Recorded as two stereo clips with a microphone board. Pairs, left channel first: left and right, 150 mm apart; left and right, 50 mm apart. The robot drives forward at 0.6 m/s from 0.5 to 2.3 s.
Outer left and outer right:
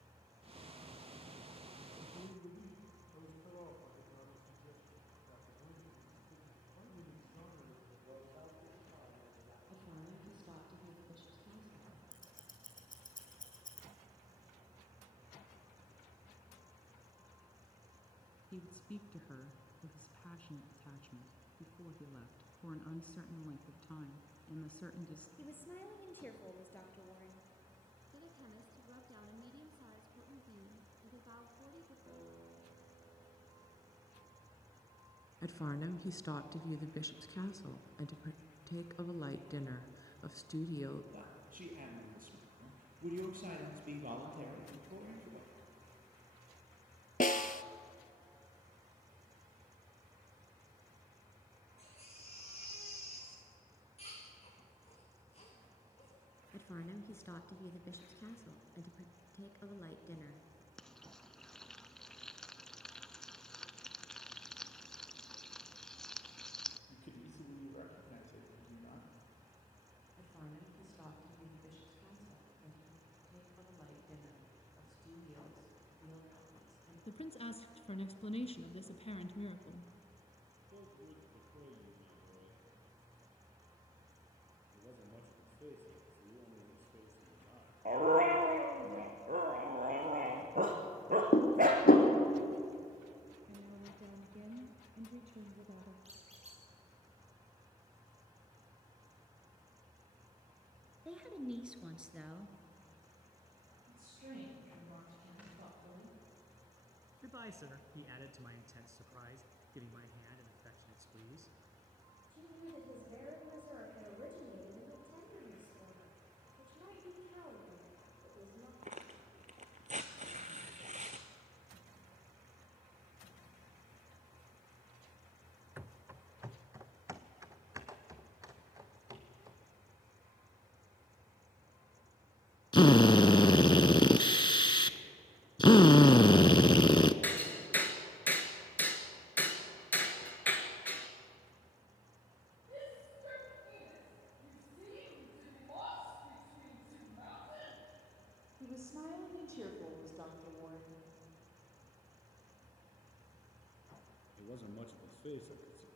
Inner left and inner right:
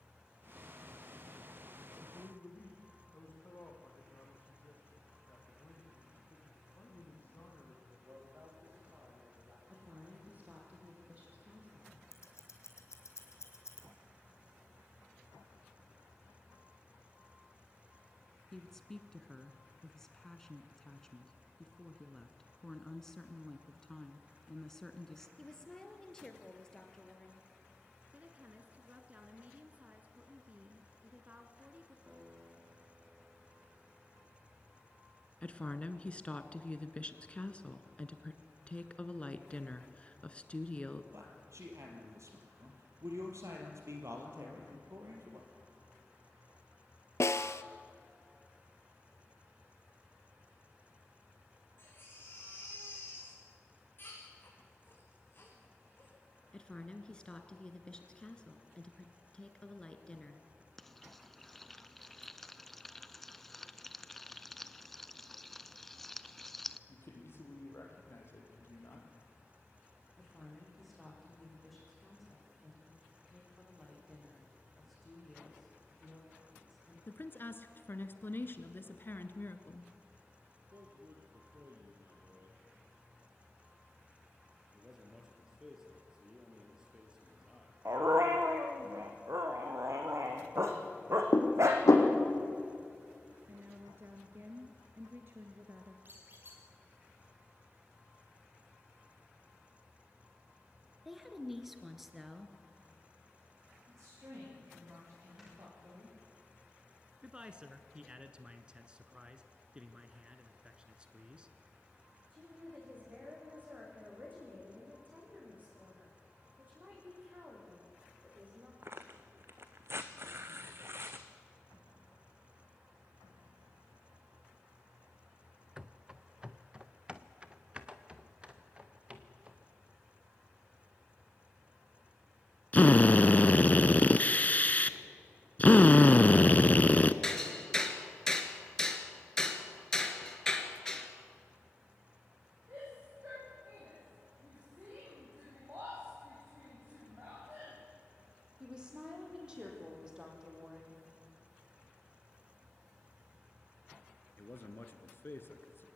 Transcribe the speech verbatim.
He would speak to her with his passionate attachment before he left for an uncertain length of time, and the certainty... He was smiling and cheerful, was Doctor Warren. For the chemist, he rubbed down a medium-sized potent bean with about forty percent. At Farnham, he stopped to view the bishop's castle and to partake of a light dinner of stewed eel. She added this one. Will your silence be voluntary or what? At Farnham, he stopped to view the bishop's castle and to partake of a light dinner. You could easily recognize it, could you not? At Farnham, he stopped to view the bishop's castle and to partake of a light dinner of stewed eels, veal cutlets, and... The prince asked for an explanation of this apparent miracle. What would prefer you, There wasn't much of his face, so you only had his face in his eye. And I went down again and returned without it. They had a niece once, though. It's strange, remarked Anne thoughtfully. Goodbye, sir, he added to my intense surprise, giving my hand an affectionate squeeze. She knew that his very reserve had originated in a tenderness for her, which might be cowardly, but was not. There wasn't much of a face I could see.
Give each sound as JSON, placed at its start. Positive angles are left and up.
{"t": 2.0, "sound": "a man speaking", "side_deg": 35, "distance_m": 6.0}
{"t": 7.9, "sound": "a man speaking", "side_deg": -45, "distance_m": 8.0}
{"t": 9.7, "sound": "a woman speaking", "side_deg": -30, "distance_m": 4.5}
{"t": 12.1, "sound": "scissors", "side_deg": 65, "distance_m": 3.0}
{"t": 18.5, "sound": "a woman speaking", "side_deg": 10, "distance_m": 1.2}
{"t": 25.4, "sound": "a woman speaking", "side_deg": 15, "distance_m": 2.5}
{"t": 28.1, "sound": "a woman speaking", "side_deg": -30, "distance_m": 1.8}
{"t": 32.1, "sound": "a guitar", "side_deg": -40, "distance_m": 9.0}
{"t": 35.4, "sound": "a woman speaking", "side_deg": 20, "distance_m": 1.3}
{"t": 41.1, "sound": "a man speaking", "side_deg": -70, "distance_m": 4.0}
{"t": 47.2, "sound": "a snare drum", "side_deg": 65, "distance_m": 0.9}
{"t": 51.8, "sound": "a baby crying", "side_deg": 45, "distance_m": 6.5}
{"t": 56.5, "sound": "a woman speaking", "side_deg": 15, "distance_m": 1.8}
{"t": 60.8, "sound": "frying", "side_deg": 5, "distance_m": 0.6}
{"t": 66.9, "sound": "a man speaking", "side_deg": 50, "distance_m": 4.5}
{"t": 70.2, "sound": "a woman speaking", "side_deg": 0, "distance_m": 7.5}
{"t": 77.1, "sound": "a woman speaking", "side_deg": 45, "distance_m": 1.6}
{"t": 80.7, "sound": "a man speaking", "side_deg": -55, "distance_m": 3.5}
{"t": 84.7, "sound": "a man speaking", "side_deg": -15, "distance_m": 3.5}
{"t": 87.8, "sound": "a dog barking", "side_deg": -65, "distance_m": 3.0}
{"t": 91.3, "sound": "dishes clattering", "side_deg": 80, "distance_m": 3.5}
{"t": 93.5, "sound": "a woman speaking", "side_deg": -45, "distance_m": 1.8}
{"t": 96.0, "sound": "a squeak", "side_deg": -45, "distance_m": 3.0}
{"t": 101.0, "sound": "a woman speaking", "side_deg": -5, "distance_m": 2.0}
{"t": 103.9, "sound": "a woman speaking", "side_deg": -75, "distance_m": 8.5}
{"t": 105.4, "sound": "snoring", "side_deg": -10, "distance_m": 9.5}
{"t": 107.2, "sound": "a man speaking", "side_deg": -20, "distance_m": 1.4}
{"t": 112.3, "sound": "a woman speaking", "side_deg": -35, "distance_m": 7.5}
{"t": 118.8, "sound": "tearing paper", "side_deg": -50, "distance_m": 1.6}
{"t": 125.8, "sound": "running footsteps", "side_deg": -15, "distance_m": 0.6}
{"t": 132.7, "sound": "a drill", "side_deg": 30, "distance_m": 0.8}
{"t": 137.2, "sound": "hammering", "side_deg": 10, "distance_m": 2.0}
{"t": 142.7, "sound": "a shout", "side_deg": -40, "distance_m": 8.5}
{"t": 148.6, "sound": "a woman speaking", "side_deg": -20, "distance_m": 6.0}
{"t": 154.4, "sound": "a man speaking", "side_deg": 45, "distance_m": 1.7}